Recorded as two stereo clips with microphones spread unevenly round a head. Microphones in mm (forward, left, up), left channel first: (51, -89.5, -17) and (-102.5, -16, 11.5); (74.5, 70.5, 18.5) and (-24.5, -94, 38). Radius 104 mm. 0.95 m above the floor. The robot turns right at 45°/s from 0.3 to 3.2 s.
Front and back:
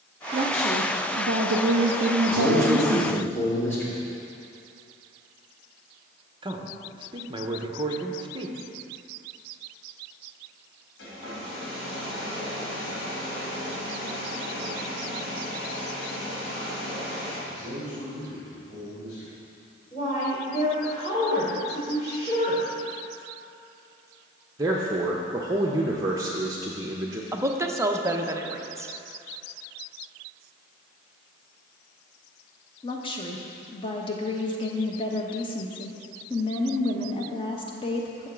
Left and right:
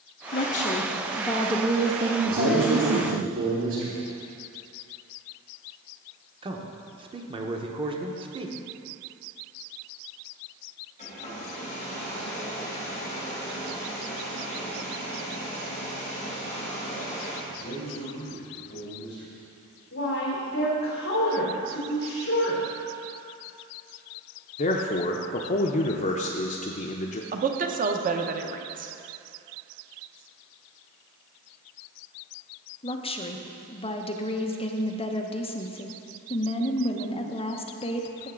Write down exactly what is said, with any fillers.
Luxury, but the goal is very much How much would you pay unrealistic. for the mystery? Come, speak, my worthy corsman, speak. How much would you pay for the mystery? Why, they're powder, to be sure. Therefore, the whole universe is to the image of. A book that sells better than it rates. Luxury, by degrees gaining a better decency, the men and women at last bathe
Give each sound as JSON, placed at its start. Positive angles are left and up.
{"t": 0.3, "sound": "a woman speaking", "azimuth_deg": 85, "distance_m": 0.6}
{"t": 2.2, "sound": "a man speaking", "azimuth_deg": -145, "distance_m": 3.5}
{"t": 6.4, "sound": "a man speaking", "azimuth_deg": -160, "distance_m": 0.9}
{"t": 11.0, "sound": "a hair dryer", "azimuth_deg": 5, "distance_m": 3.5}
{"t": 17.5, "sound": "a man speaking", "azimuth_deg": 20, "distance_m": 3.5}
{"t": 19.9, "sound": "a woman speaking", "azimuth_deg": 30, "distance_m": 2.5}
{"t": 24.6, "sound": "a man speaking", "azimuth_deg": 80, "distance_m": 0.6}
{"t": 27.3, "sound": "a woman speaking", "azimuth_deg": -130, "distance_m": 0.8}
{"t": 32.8, "sound": "a woman speaking", "azimuth_deg": 15, "distance_m": 0.8}